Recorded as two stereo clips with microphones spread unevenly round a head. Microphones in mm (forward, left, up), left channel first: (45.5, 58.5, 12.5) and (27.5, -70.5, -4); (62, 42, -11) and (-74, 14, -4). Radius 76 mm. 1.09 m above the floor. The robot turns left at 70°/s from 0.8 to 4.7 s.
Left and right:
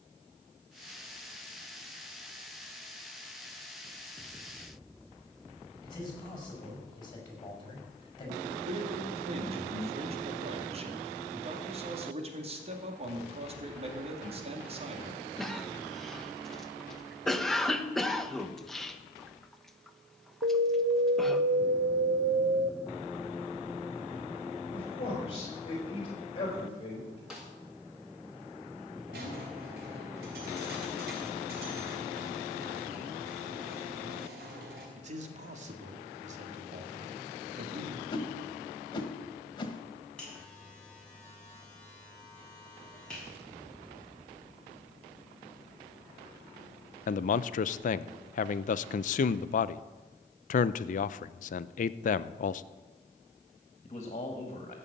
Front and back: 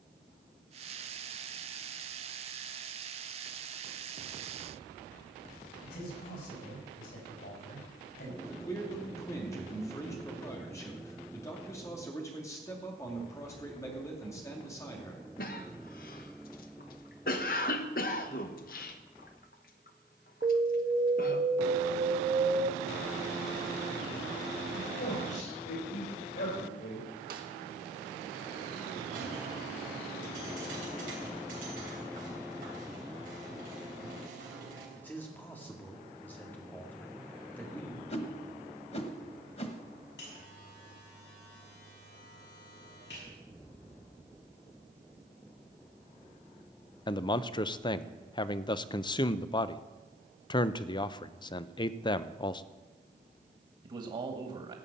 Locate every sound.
5.8 s a man speaking: 25° left, 5.5 m
8.4 s a man speaking: 60° right, 2 m
15.4 s a cough: 10° right, 1.2 m
20.4 s an alarm: 110° right, 0.8 m
24.7 s a man speaking: 30° left, 4.5 m
27.3 s a snare drum: 175° left, 1.8 m
29.1 s a squeak: 125° right, 3.5 m
35.0 s a man speaking: 70° right, 1.9 m
38.1 s a whoosh: 45° left, 1.3 m
40.2 s a buzzer: straight ahead, 6.5 m
47.1 s a man speaking: 65° left, 0.5 m
53.8 s a man speaking: 140° left, 1.7 m